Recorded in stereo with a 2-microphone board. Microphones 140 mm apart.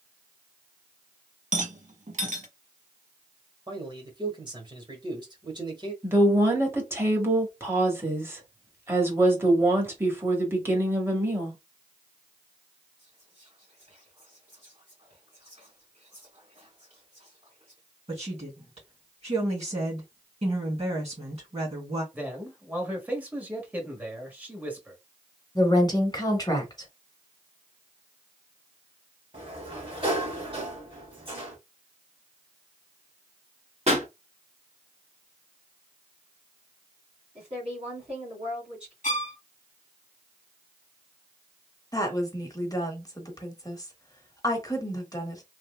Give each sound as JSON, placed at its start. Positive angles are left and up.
{"t": 1.5, "sound": "a rattle", "side_deg": -60, "distance_m": 0.7}
{"t": 3.7, "sound": "a man speaking", "side_deg": -30, "distance_m": 1.3}
{"t": 6.0, "sound": "a woman speaking", "side_deg": -15, "distance_m": 1.2}
{"t": 13.0, "sound": "whispering", "side_deg": -50, "distance_m": 2.0}
{"t": 18.1, "sound": "a woman speaking", "side_deg": -50, "distance_m": 2.0}
{"t": 22.1, "sound": "a man speaking", "side_deg": -10, "distance_m": 1.1}
{"t": 25.6, "sound": "a woman speaking", "side_deg": 30, "distance_m": 1.6}
{"t": 29.3, "sound": "a sliding door", "side_deg": -40, "distance_m": 1.8}
{"t": 33.9, "sound": "a pop", "side_deg": -50, "distance_m": 1.8}
{"t": 37.4, "sound": "a woman speaking", "side_deg": -45, "distance_m": 2.0}
{"t": 39.0, "sound": "a violin", "side_deg": 70, "distance_m": 1.1}
{"t": 41.9, "sound": "a woman speaking", "side_deg": 25, "distance_m": 1.0}